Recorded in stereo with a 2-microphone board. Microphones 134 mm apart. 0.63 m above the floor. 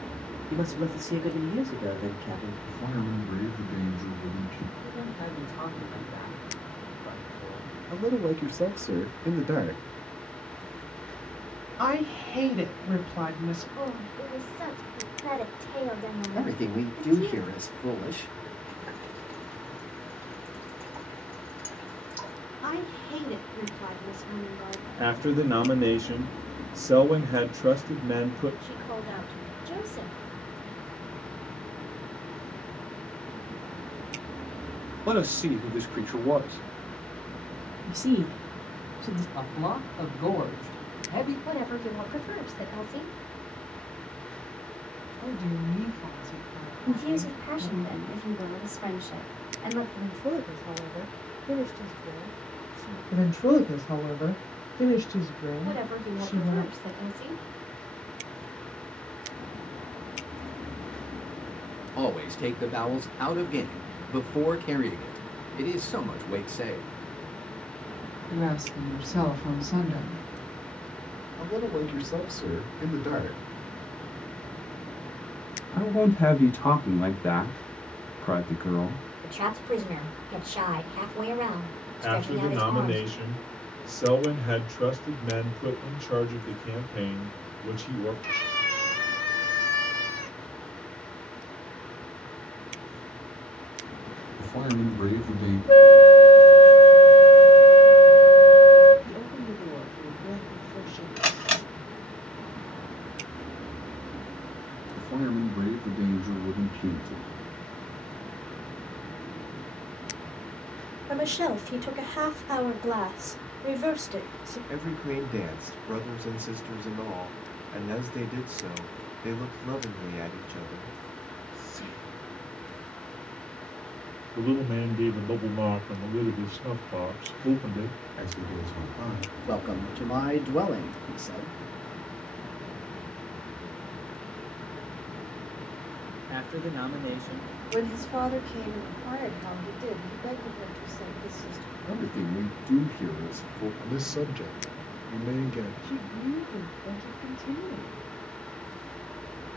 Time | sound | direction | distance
0.5 | a man speaking | 25° right (ahead or behind) | 0.9 m
2.6 | a man speaking | 25° left (ahead or behind) | 1.5 m
4.8 | a man speaking | 30° left (ahead or behind) | 1.3 m
7.9 | a man speaking | 20° right (ahead or behind) | 0.5 m
11.8 | a woman speaking | 10° right (ahead or behind) | 0.9 m
13.8 | a woman speaking | 10° left (ahead or behind) | 1.3 m
16.4 | a man speaking | 10° left (ahead or behind) | 1.0 m
18.7 | a running tap | 15° right (ahead or behind) | 1.2 m
22.6 | a woman speaking | 30° left (ahead or behind) | 1.0 m
25.0 | a man speaking | 25° right (ahead or behind) | 0.6 m
28.6 | a woman speaking | 5° right (ahead or behind) | 1.6 m
35.1 | a man speaking | 15° right (ahead or behind) | 0.7 m
37.9 | a woman speaking | 25° right (ahead or behind) | 0.8 m
39.4 | a man speaking | 30° left (ahead or behind) | 1.3 m
41.5 | a woman speaking | 30° left (ahead or behind) | 0.9 m
45.2 | a woman speaking | 10° left (ahead or behind) | 1.9 m
46.9 | a woman speaking | 15° right (ahead or behind) | 1.8 m
50.0 | a woman speaking | 25° right (ahead or behind) | 0.5 m
53.1 | a woman speaking | 25° left (ahead or behind) | 0.9 m
55.6 | a woman speaking | 45° right (ahead or behind) | 1.2 m
62.0 | a man speaking | 10° left (ahead or behind) | 0.6 m
68.3 | a woman speaking | 5° left (ahead or behind) | 1.9 m
71.4 | a man speaking | 10° left (ahead or behind) | 1.8 m
75.7 | a man speaking | 15° left (ahead or behind) | 0.5 m
79.2 | a woman speaking | 40° right (ahead or behind) | 1.9 m
82.0 | a man speaking | centre (ahead or behind) | 1.4 m
88.2 | a cat meowing | 10° left (ahead or behind) | 1.7 m
94.4 | a man speaking | 45° left (ahead or behind) | 0.9 m
95.7 | a flute | 50° left (ahead or behind) | 0.6 m
99.0 | a woman speaking | 30° left (ahead or behind) | 1.0 m
101.2 | a camera shutter | 10° left (ahead or behind) | 2.0 m
105.0 | a man speaking | 40° right (ahead or behind) | 0.6 m
111.1 | a woman speaking | 25° right (ahead or behind) | 1.1 m
114.7 | a man speaking | 10° right (ahead or behind) | 0.6 m
121.2 | whispering | 25° left (ahead or behind) | 1.1 m
124.3 | a man speaking | 20° right (ahead or behind) | 0.7 m
128.2 | a man speaking | 25° left (ahead or behind) | 1.4 m
129.5 | a man speaking | 10° left (ahead or behind) | 0.7 m
136.3 | a man speaking | 20° right (ahead or behind) | 0.6 m
137.7 | a woman speaking | 45° right (ahead or behind) | 1.6 m
141.9 | a man speaking | 15° left (ahead or behind) | 0.5 m
143.8 | a man speaking | 5° right (ahead or behind) | 0.6 m
145.8 | a woman speaking | 35° left (ahead or behind) | 0.7 m